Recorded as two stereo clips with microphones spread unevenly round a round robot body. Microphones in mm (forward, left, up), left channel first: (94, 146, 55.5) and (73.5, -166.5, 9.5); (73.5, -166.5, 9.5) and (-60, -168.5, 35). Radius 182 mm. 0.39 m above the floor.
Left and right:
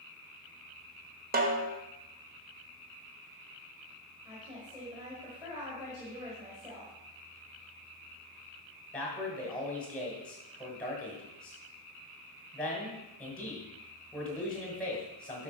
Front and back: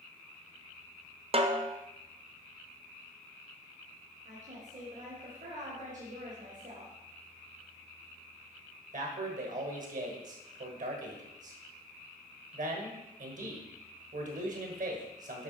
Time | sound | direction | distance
1.3 | a snare drum | 135° right | 0.7 m
4.2 | a woman speaking | 170° right | 1.6 m
8.9 | a man speaking | straight behind | 1.5 m